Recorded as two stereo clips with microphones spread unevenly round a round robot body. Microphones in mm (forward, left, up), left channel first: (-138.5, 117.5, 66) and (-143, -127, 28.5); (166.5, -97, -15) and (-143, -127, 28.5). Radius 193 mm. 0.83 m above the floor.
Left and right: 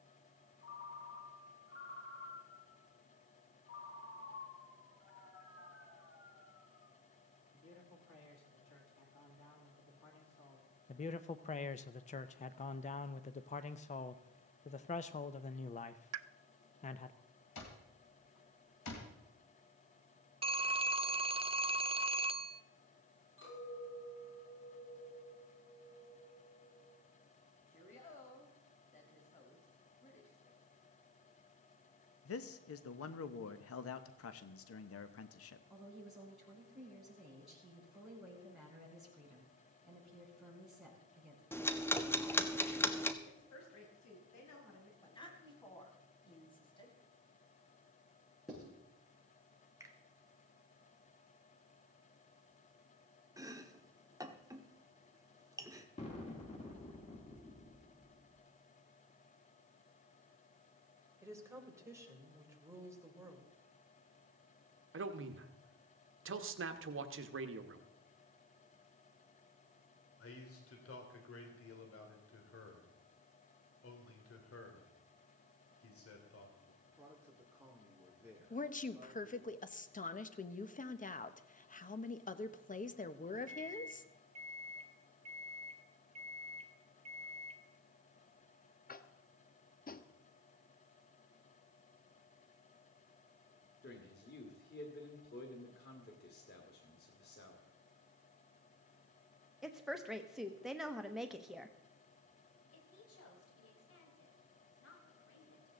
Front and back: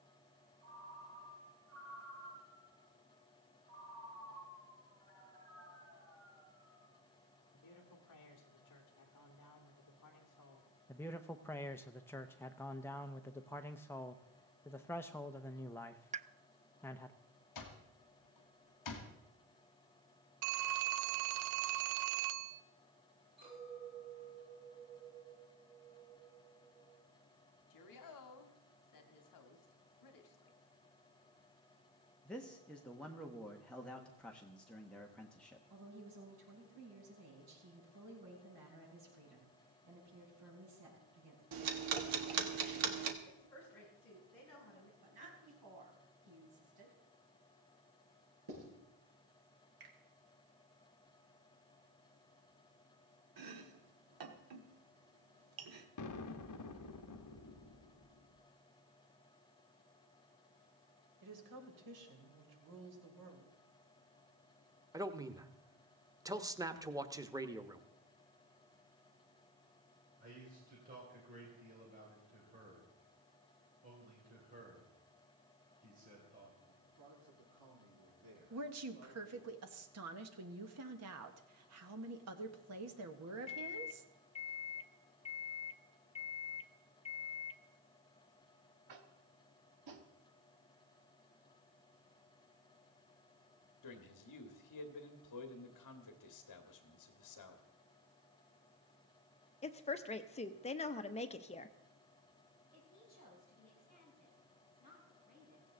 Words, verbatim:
The beautiful prayers of the church had gone down with the departing soul to the threshold of the new life, and had This is the one reward held out to Prussians during their apprenticeship. Although he was only twenty-three years of age, he had fully weighed the matter of his freedom, and appeared firmly set against the first rate suit. They know how to knit, but not before, he insisted. It is competition which rules the world. I don't mean that. Tell Snap to watch his radio room. I used to talk a great deal about it to her. Only to her, he said thoughtfully. Products of the colony were there. Weren't you perfectly astonished when you found out how many other plays there were of his? During his youth, he had been employed in the convict establishments of the South. It's first-rate soup. They know how to make it here. If he chose to be expansive, not the greatest,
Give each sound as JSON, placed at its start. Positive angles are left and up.
{"t": 0.6, "sound": "a ringtone", "azimuth_deg": 125, "distance_m": 4.5}
{"t": 7.5, "sound": "a man speaking", "azimuth_deg": 45, "distance_m": 2.0}
{"t": 10.9, "sound": "a man speaking", "azimuth_deg": 55, "distance_m": 0.6}
{"t": 16.1, "sound": "a pop", "azimuth_deg": -100, "distance_m": 0.5}
{"t": 17.6, "sound": "an alarm clock", "azimuth_deg": 50, "distance_m": 2.0}
{"t": 20.4, "sound": "a phone ringing", "azimuth_deg": -160, "distance_m": 0.6}
{"t": 23.4, "sound": "a clink", "azimuth_deg": 120, "distance_m": 9.0}
{"t": 27.7, "sound": "a woman speaking", "azimuth_deg": 20, "distance_m": 1.8}
{"t": 32.2, "sound": "a man speaking", "azimuth_deg": 85, "distance_m": 1.0}
{"t": 35.7, "sound": "a woman speaking", "azimuth_deg": 180, "distance_m": 7.5}
{"t": 41.5, "sound": "ticking", "azimuth_deg": 175, "distance_m": 1.5}
{"t": 43.2, "sound": "a woman speaking", "azimuth_deg": 90, "distance_m": 5.5}
{"t": 45.0, "sound": "a woman speaking", "azimuth_deg": 160, "distance_m": 6.5}
{"t": 48.5, "sound": "writing", "azimuth_deg": 180, "distance_m": 7.5}
{"t": 49.8, "sound": "a finger snap", "azimuth_deg": -165, "distance_m": 2.5}
{"t": 53.4, "sound": "chopping", "azimuth_deg": -170, "distance_m": 1.5}
{"t": 56.0, "sound": "an explosion", "azimuth_deg": 15, "distance_m": 1.2}
{"t": 61.2, "sound": "a woman speaking", "azimuth_deg": -170, "distance_m": 3.5}
{"t": 64.9, "sound": "a man speaking", "azimuth_deg": -90, "distance_m": 1.2}
{"t": 70.2, "sound": "a man speaking", "azimuth_deg": 115, "distance_m": 2.5}
{"t": 76.8, "sound": "a man speaking", "azimuth_deg": -170, "distance_m": 3.0}
{"t": 78.5, "sound": "a woman speaking", "azimuth_deg": 150, "distance_m": 1.1}
{"t": 83.5, "sound": "a microwave", "azimuth_deg": -50, "distance_m": 0.8}
{"t": 88.9, "sound": "tapping", "azimuth_deg": 145, "distance_m": 1.0}
{"t": 93.8, "sound": "a man speaking", "azimuth_deg": 30, "distance_m": 1.8}
{"t": 99.6, "sound": "a woman speaking", "azimuth_deg": -20, "distance_m": 0.8}
{"t": 102.7, "sound": "a woman speaking", "azimuth_deg": 110, "distance_m": 5.5}